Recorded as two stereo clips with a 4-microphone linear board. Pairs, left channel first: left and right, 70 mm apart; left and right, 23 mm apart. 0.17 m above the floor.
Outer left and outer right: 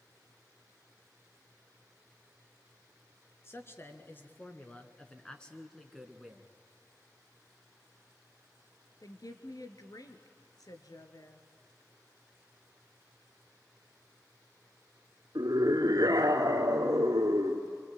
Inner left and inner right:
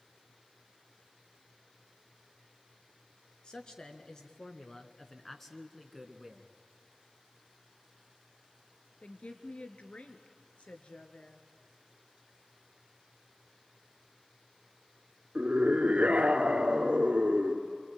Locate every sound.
3.4 s a man speaking: 40° left (ahead or behind), 2.5 m; by 6.5 s 5° right (ahead or behind), 2.5 m
9.0 s a woman speaking: 60° left (ahead or behind), 2.5 m
15.3 s a scream: 65° right (ahead or behind), 2.5 m